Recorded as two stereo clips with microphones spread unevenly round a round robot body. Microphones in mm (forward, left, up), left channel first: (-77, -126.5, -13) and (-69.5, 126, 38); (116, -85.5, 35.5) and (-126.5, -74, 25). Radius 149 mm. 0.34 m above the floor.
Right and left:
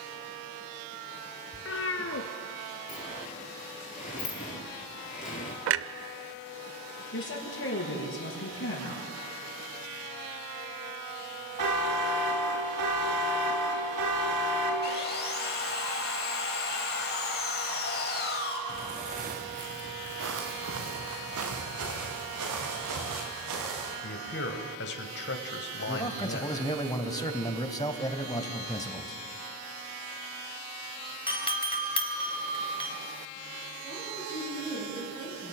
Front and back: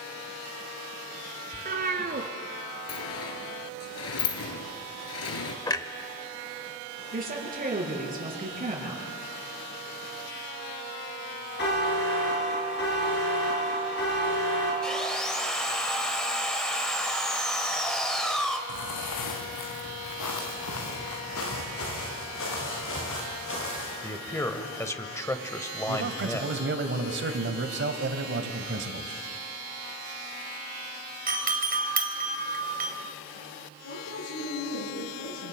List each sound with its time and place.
1.5 s a cat meowing: 130° right, 1.7 m
2.9 s a sliding door: 25° right, 2.5 m
5.7 s a clunk: 70° left, 0.6 m
7.1 s a woman speaking: 130° right, 6.5 m
11.6 s a buzzer: 55° left, 4.5 m
14.8 s sawing: 90° right, 2 m
18.7 s footsteps: 15° left, 1.6 m; by 23.9 s 50° left, 5.5 m
24.0 s a man speaking: 80° right, 1.7 m
25.9 s a man speaking: 160° right, 1.8 m
31.3 s a doorbell: 145° right, 2.5 m
33.8 s a woman speaking: straight ahead, 10 m